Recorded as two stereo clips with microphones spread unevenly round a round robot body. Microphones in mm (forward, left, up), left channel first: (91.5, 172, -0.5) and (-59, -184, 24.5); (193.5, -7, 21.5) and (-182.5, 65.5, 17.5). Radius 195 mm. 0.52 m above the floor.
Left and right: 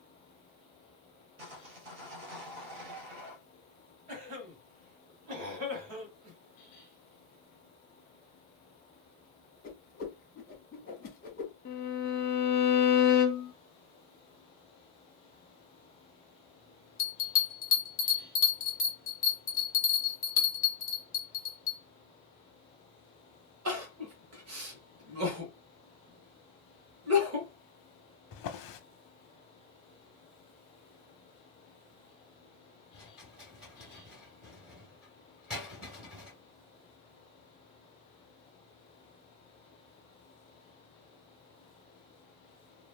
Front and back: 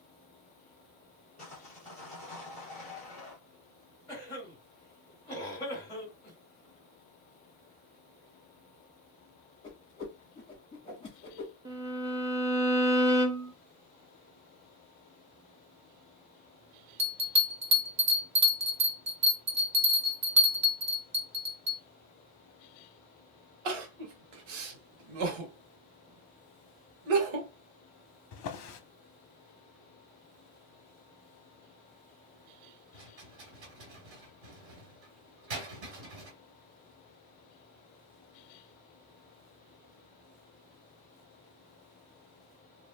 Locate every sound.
1.4 s sawing: 100° right, 2 m
4.1 s a cough: 90° right, 2 m
9.6 s a whoosh: 50° left, 1.2 m
11.7 s a violin: 100° left, 0.9 m
17.0 s a bell: 130° left, 1.3 m
23.6 s crying: 170° right, 0.9 m
28.3 s a drawer: 35° left, 0.7 m
32.9 s a rattle: 160° left, 1.6 m